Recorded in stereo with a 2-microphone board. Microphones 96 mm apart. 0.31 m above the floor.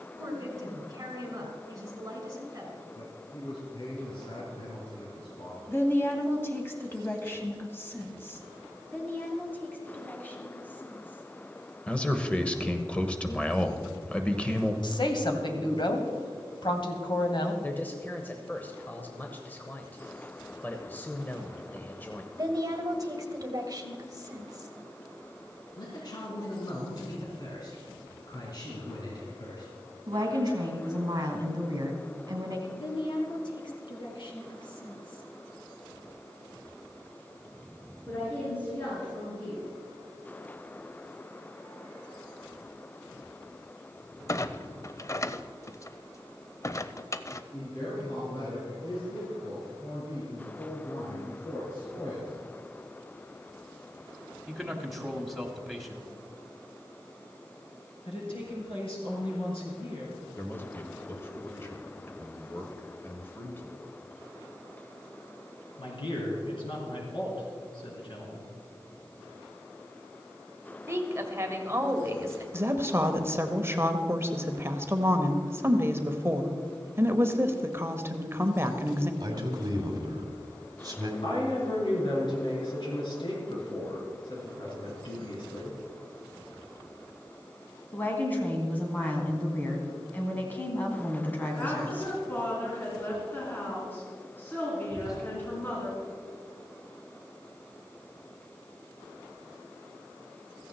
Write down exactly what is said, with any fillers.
Poor victim, carry him up. He's as light as a feather. Who was paying the sad penalty of his father? Then the animal takes the direction of sense. Then the animal takes the direction of sense. As her face came close to my own, I became a... Say something, Udo, prompted Coronel. Their disappearance at first caused much disquiet, but it was soon known that they had joined. Then the animal takes the direction of sense. Let the charwoman alone to be the first, cried she who had entered first. The wagon train was a mile in the rear, and when they... Then the animal takes the direction of sense. The very long letter is difficult for people to hold line before it's spoiled. He could not control himself to patient. Had it taken place only once a year? There must be a close relation between work and fruit. My dear, it's not my fault, said the gentleman. Think of having always... Zeb saw that several shod horses had passed along him some days before, and it was this that caused him to come back and examine. I took leave of her. Sven... I never knew them to make such a mistake before, said the president dubiously. The wagon train was a mile in the rear, and when it came up, one of the drivers asked... After her father had left the house, Sylvia and her mother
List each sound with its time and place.
0.1 s a woman speaking: 35° right (ahead or behind), 4 m
3.0 s a man speaking: 65° left (ahead or behind), 3 m
5.7 s a woman speaking: 25° left (ahead or behind), 2 m
8.9 s a woman speaking: 20° left (ahead or behind), 2.5 m
11.9 s a man speaking: 10° left (ahead or behind), 1.1 m
14.8 s a woman speaking: 50° left (ahead or behind), 1.8 m
17.6 s a man speaking: 20° left (ahead or behind), 1.1 m
22.4 s a woman speaking: 40° right (ahead or behind), 1.7 m
25.8 s a man speaking: 45° left (ahead or behind), 3 m
30.1 s a woman speaking: 45° right (ahead or behind), 3 m
32.8 s a woman speaking: 55° left (ahead or behind), 3 m
38.1 s a woman speaking: 20° left (ahead or behind), 5 m
44.3 s a clunk: 30° left (ahead or behind), 0.5 m
47.5 s a man speaking: 55° left (ahead or behind), 4.5 m
54.5 s a man speaking: centre (ahead or behind), 1.5 m
58.0 s a woman speaking: 65° left (ahead or behind), 5 m
60.4 s a man speaking: 25° left (ahead or behind), 1.5 m
65.8 s a man speaking: 60° left (ahead or behind), 4.5 m
70.9 s a woman speaking: 30° right (ahead or behind), 1.6 m
72.5 s a woman speaking: 25° right (ahead or behind), 1.0 m
79.2 s a man speaking: 40° right (ahead or behind), 2 m
81.2 s a woman speaking: 55° left (ahead or behind), 5 m
87.9 s a woman speaking: 20° left (ahead or behind), 2.5 m
91.6 s a woman speaking: 20° left (ahead or behind), 3.5 m
94.9 s whispering: 40° left (ahead or behind), 6 m